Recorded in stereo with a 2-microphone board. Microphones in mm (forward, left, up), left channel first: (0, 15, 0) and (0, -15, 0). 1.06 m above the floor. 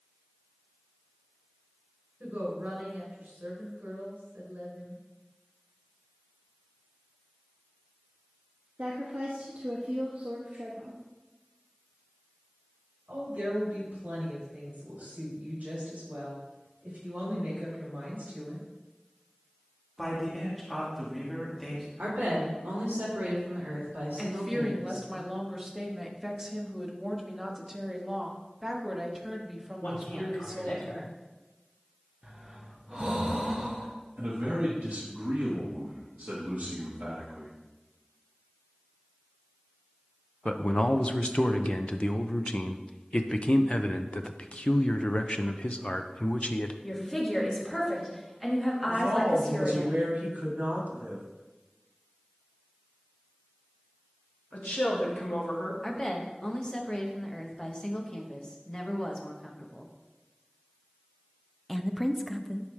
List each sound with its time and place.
2.2 s a woman speaking: 85° right, 3.5 m
8.8 s a woman speaking: 80° right, 1.2 m
13.1 s a woman speaking: 60° right (ahead or behind), 4 m
20.0 s a man speaking: 15° left (ahead or behind), 1.7 m
22.0 s a woman speaking: 75° right (ahead or behind), 3.5 m
24.2 s a woman speaking: 15° right (ahead or behind), 1.2 m
29.8 s a man speaking: 70° left (ahead or behind), 2 m
32.2 s breathing: 35° right (ahead or behind), 1.5 m
34.2 s a man speaking: 75° right (ahead or behind), 1.2 m
40.5 s a man speaking: 40° left (ahead or behind), 0.5 m
46.8 s a woman speaking: 20° left (ahead or behind), 1.7 m
48.9 s a woman speaking: 75° right (ahead or behind), 2 m
54.5 s a woman speaking: 60° left (ahead or behind), 1.6 m
55.8 s a woman speaking: 30° left (ahead or behind), 1.1 m
61.7 s a woman speaking: 5° left (ahead or behind), 0.5 m